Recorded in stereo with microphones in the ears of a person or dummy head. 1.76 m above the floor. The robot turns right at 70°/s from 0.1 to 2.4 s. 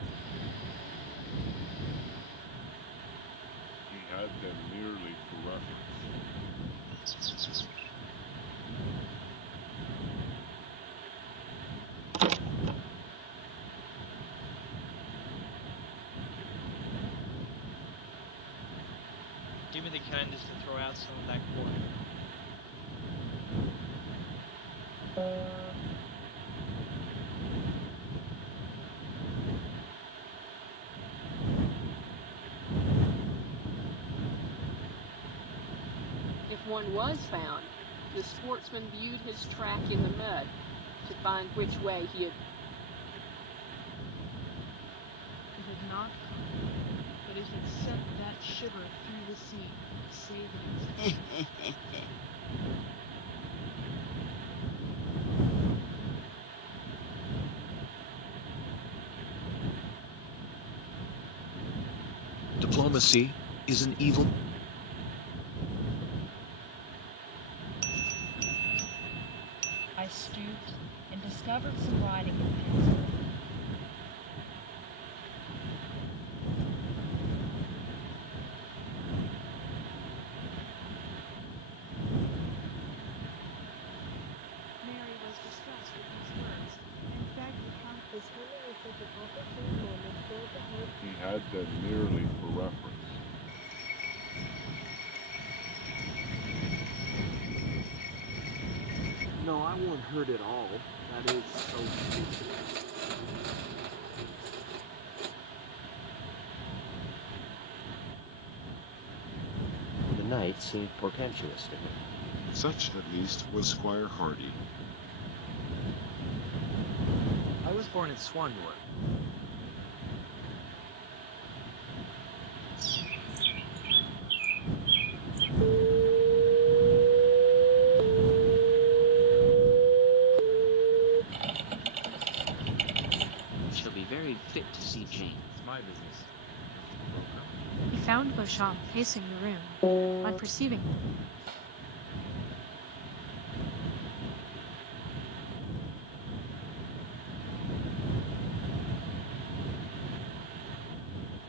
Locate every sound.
3.9 s a man speaking: 45° left (ahead or behind)
6.9 s a bird: 70° right (ahead or behind)
12.1 s tearing paper: 30° right (ahead or behind)
19.7 s a man speaking: 60° left (ahead or behind)
25.2 s a piano: 10° right (ahead or behind)
36.5 s a woman speaking: 20° right (ahead or behind)
45.6 s a woman speaking: 60° left (ahead or behind)
51.0 s laughter: 55° left (ahead or behind)
62.6 s a man speaking: 85° left
67.8 s a bell: 60° right (ahead or behind)
70.0 s a woman speaking: 40° right (ahead or behind)
84.8 s a woman speaking: 55° right (ahead or behind)
88.1 s a woman speaking: 15° right (ahead or behind)
91.0 s a man speaking: 10° left (ahead or behind)
93.5 s a bell: 40° left (ahead or behind)
99.4 s a man speaking: 55° right (ahead or behind)
101.3 s keys jangling: 50° right (ahead or behind)
110.2 s a man speaking: 20° left (ahead or behind)
112.5 s a man speaking: 70° left (ahead or behind)
117.6 s a man speaking: 65° right (ahead or behind)
122.8 s a bird: 45° right (ahead or behind)
125.6 s an alarm: 60° right (ahead or behind)
131.3 s typing on a keyboard: 35° right (ahead or behind)
133.7 s a man speaking: 75° left (ahead or behind)
135.5 s a man speaking: 65° left (ahead or behind)
137.9 s a woman speaking: 60° right (ahead or behind)
139.8 s a piano: 20° left (ahead or behind)
141.5 s a gunshot: 45° right (ahead or behind)